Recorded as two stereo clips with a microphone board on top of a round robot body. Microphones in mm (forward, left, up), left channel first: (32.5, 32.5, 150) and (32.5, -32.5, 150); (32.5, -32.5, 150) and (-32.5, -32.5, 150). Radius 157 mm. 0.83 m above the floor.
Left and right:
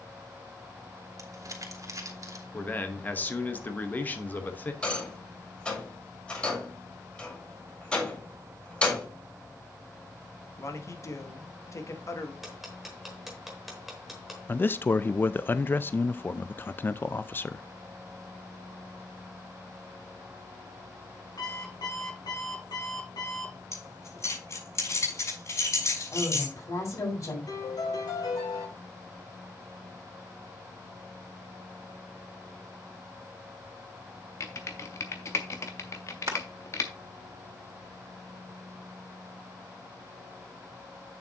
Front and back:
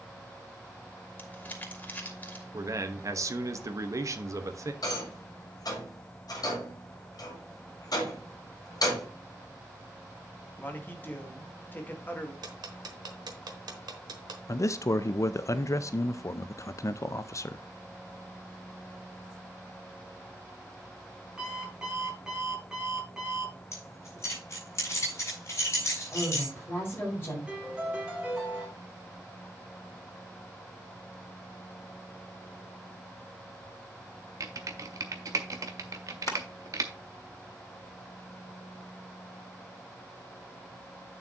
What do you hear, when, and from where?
1.2 s crumpling: 60° right, 3 m
2.5 s a man speaking: 150° left, 1.2 m
4.8 s a rattle: 15° left, 4 m
10.6 s a man speaking: 55° left, 2 m
12.4 s ticking: straight behind, 1.1 m
14.5 s a man speaking: 30° left, 0.5 m
21.4 s an alarm clock: 100° left, 4.5 m
23.7 s keys jangling: 50° left, 6.5 m
26.1 s a woman speaking: 55° left, 6.5 m
27.5 s a piano: 105° left, 5 m
34.4 s typing on a keyboard: 140° left, 0.5 m
36.3 s crushing: 40° right, 3.5 m